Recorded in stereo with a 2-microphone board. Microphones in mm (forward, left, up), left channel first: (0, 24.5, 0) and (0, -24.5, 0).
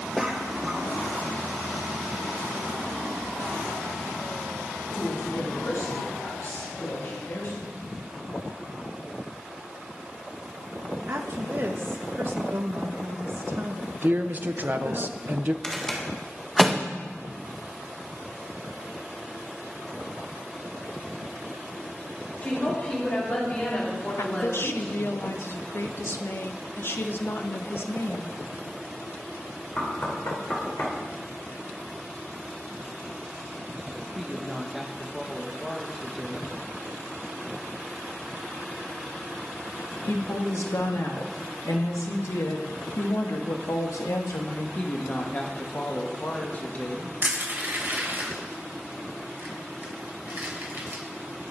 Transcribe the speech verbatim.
After this, Percy Beaumont and his tongue. Dear Mister Traddles and dear... She hoped he would have let Vienna before the lunch. But she realized with great dismay that she does not know his name. He did not have to follow the orders to do it. He pulled his gun out, and as he did, he wondered what Bald's answer might be. He did not have to follow orders to do it.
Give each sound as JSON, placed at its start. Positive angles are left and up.
{"t": 0.2, "sound": "a cough", "side_deg": -5, "distance_m": 1.0}
{"t": 4.9, "sound": "a woman speaking", "side_deg": 85, "distance_m": 7.0}
{"t": 11.1, "sound": "a woman speaking", "side_deg": -50, "distance_m": 1.3}
{"t": 14.0, "sound": "a man speaking", "side_deg": -35, "distance_m": 0.7}
{"t": 15.6, "sound": "a rattle", "side_deg": 10, "distance_m": 1.7}
{"t": 22.4, "sound": "a woman speaking", "side_deg": 35, "distance_m": 3.0}
{"t": 24.2, "sound": "a woman speaking", "side_deg": 50, "distance_m": 0.9}
{"t": 29.8, "sound": "knocking", "side_deg": 40, "distance_m": 3.0}
{"t": 34.1, "sound": "a woman speaking", "side_deg": -10, "distance_m": 1.5}
{"t": 40.1, "sound": "a woman speaking", "side_deg": 80, "distance_m": 1.6}
{"t": 44.8, "sound": "a woman speaking", "side_deg": 30, "distance_m": 2.0}
{"t": 47.2, "sound": "crushing", "side_deg": -45, "distance_m": 2.5}